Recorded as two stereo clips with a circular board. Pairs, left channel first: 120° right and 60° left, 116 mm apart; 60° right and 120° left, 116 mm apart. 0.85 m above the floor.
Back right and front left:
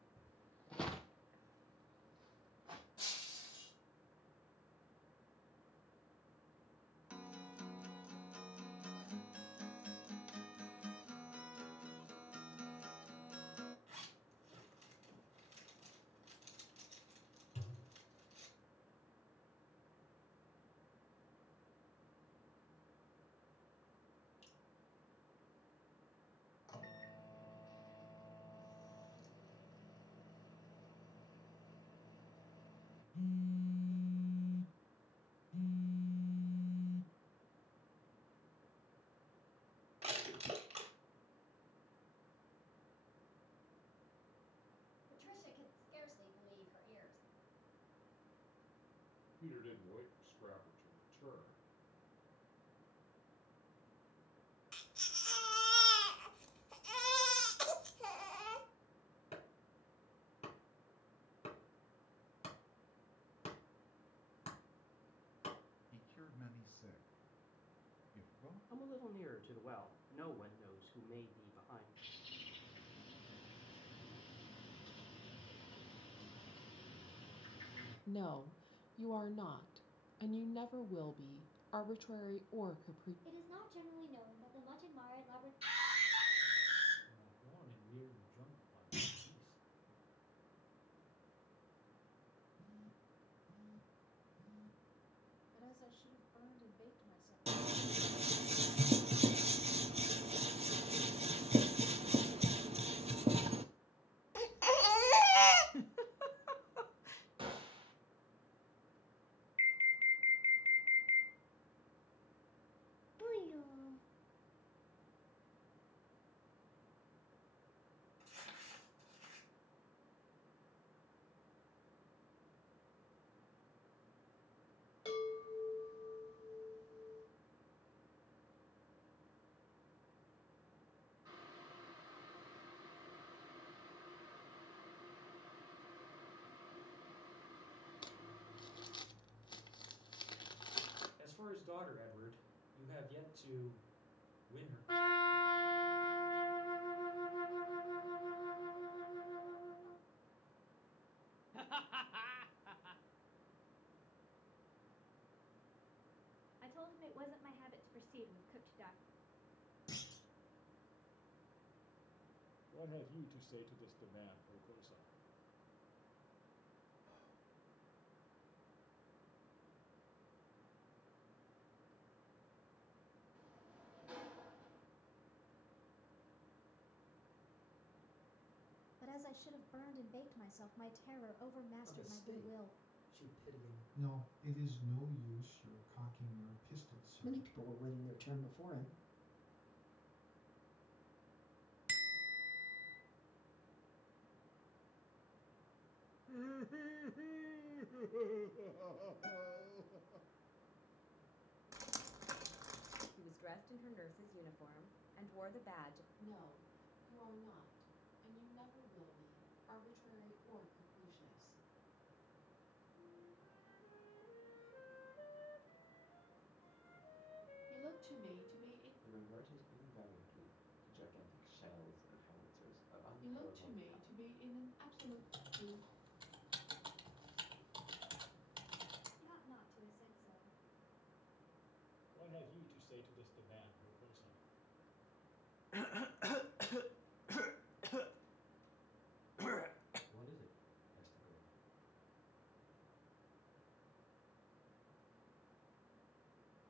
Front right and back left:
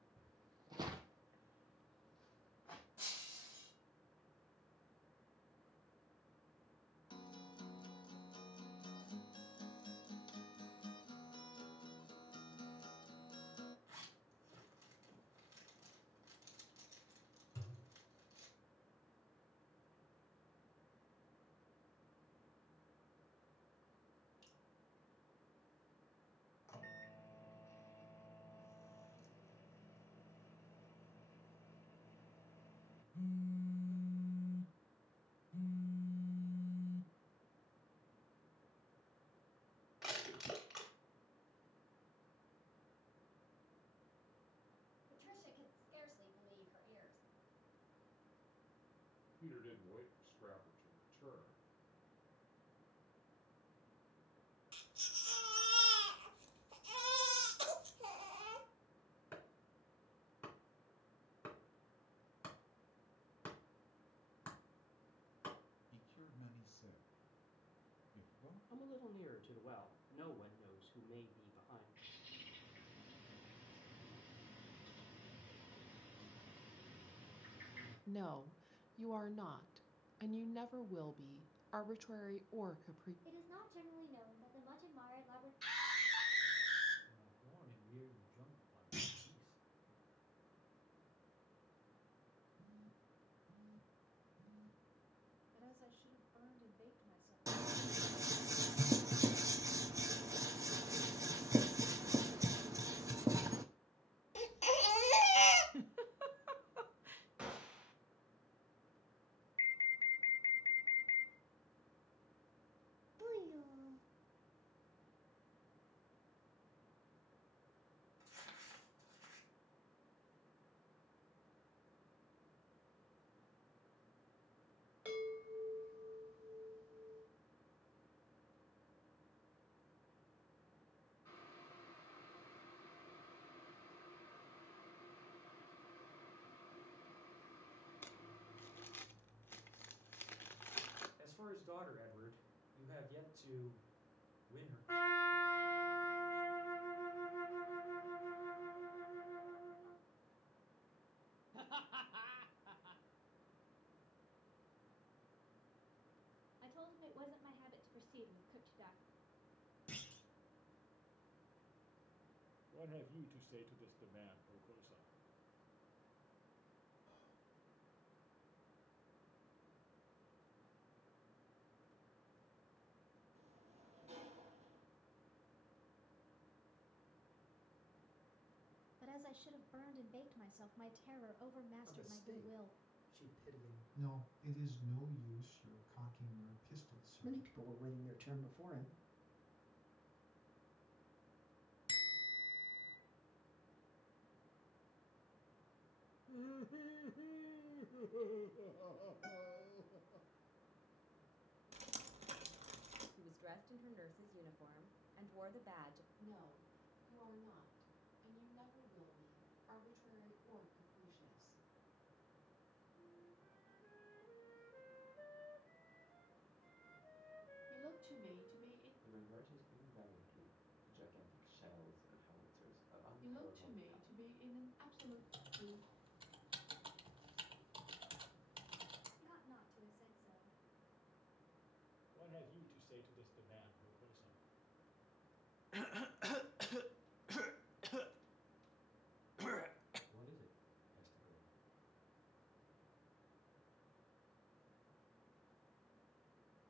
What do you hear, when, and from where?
0.2 s footsteps: 175° left, 2.0 m; by 2.9 s 15° left, 2.5 m
3.0 s breaking glass: 170° right, 3.5 m
7.1 s a guitar: 20° right, 0.5 m
13.9 s a zipper: 60° left, 2.5 m
17.6 s a thud: 120° right, 2 m
24.4 s dripping: 145° right, 3.5 m
26.7 s a microwave: 105° right, 0.7 m
33.1 s a phone buzzing: 130° right, 0.5 m
40.0 s crushing: 35° left, 3 m
45.1 s a woman speaking: 175° right, 3.5 m
49.4 s a man speaking: 135° right, 3.5 m
54.7 s a baby crying: 155° left, 1.2 m
59.3 s chopping: 135° right, 3 m
65.9 s a man speaking: 45° right, 1.2 m
68.7 s a woman speaking: 55° right, 1.0 m
72.0 s a bird: 165° right, 2.5 m
78.1 s a woman speaking: 150° right, 0.6 m
83.2 s a woman speaking: 55° left, 2.0 m
85.6 s a scream: 30° left, 3 m
87.1 s a man speaking: 160° right, 3 m
88.9 s a clunk: 140° right, 3.5 m
92.6 s a phone buzzing: 170° right, 4 m
95.5 s a woman speaking: 165° right, 1.8 m
97.5 s scissors: 60° left, 0.6 m
104.3 s a baby crying: 50° right, 0.6 m
105.7 s a giggle: 175° right, 0.5 m
107.4 s a gunshot: 45° left, 1.1 m
109.6 s an alarm: 105° right, 0.7 m
113.2 s a child speaking: 170° left, 0.6 m
118.2 s crumpling: 60° left, 2.5 m
125.0 s a chime: 165° right, 3.5 m
131.2 s boiling: 5° left, 2 m
138.0 s crumpling: 120° right, 0.5 m
141.2 s a man speaking: 60° left, 2 m
144.9 s a trumpet: 110° right, 0.7 m
151.5 s laughter: 130° left, 0.9 m
156.6 s a woman speaking: 125° left, 1.1 m
159.9 s a clunk: 125° right, 0.7 m
162.7 s a man speaking: 170° right, 0.9 m
167.1 s whispering: 5° right, 1.0 m
173.3 s a sliding door: 140° left, 0.9 m
179.0 s a woman speaking: 170° right, 0.9 m
181.9 s a man speaking: 145° right, 2.5 m
183.9 s a man speaking: 25° left, 3 m
187.2 s a man speaking: 160° right, 1.8 m
191.9 s a bell: 10° right, 1.7 m
196.3 s laughter: 35° right, 0.5 m
199.2 s a guitar: 165° right, 3.5 m
201.7 s dripping: 120° left, 0.8 m
203.2 s a woman speaking: 175° left, 0.9 m
206.2 s a woman speaking: straight behind, 3 m
212.9 s a flute: 140° right, 3 m
217.7 s a woman speaking: 45° left, 2 m
219.0 s a man speaking: 170° right, 3.5 m
223.2 s a woman speaking: 160° right, 3.5 m
225.0 s typing on a keyboard: 90° left, 0.8 m
229.2 s a woman speaking: 150° right, 3 m
232.1 s a man speaking: 140° right, 2.5 m
235.7 s a cough: 145° right, 0.7 m
240.1 s a man speaking: straight behind, 2.5 m